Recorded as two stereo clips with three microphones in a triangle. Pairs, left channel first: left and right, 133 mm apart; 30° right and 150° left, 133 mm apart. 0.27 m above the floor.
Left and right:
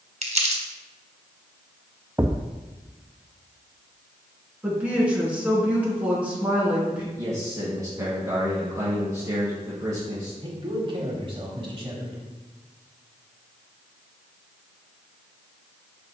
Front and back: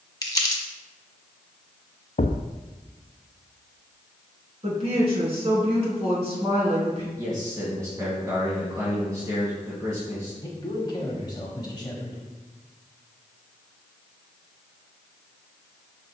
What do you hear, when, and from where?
0.2 s crumpling: 85° right, 1.4 m
2.2 s a thud: 15° right, 0.6 m
4.6 s a woman speaking: 170° right, 3 m
7.2 s a man speaking: 150° right, 2 m
10.4 s a man speaking: 70° right, 1.2 m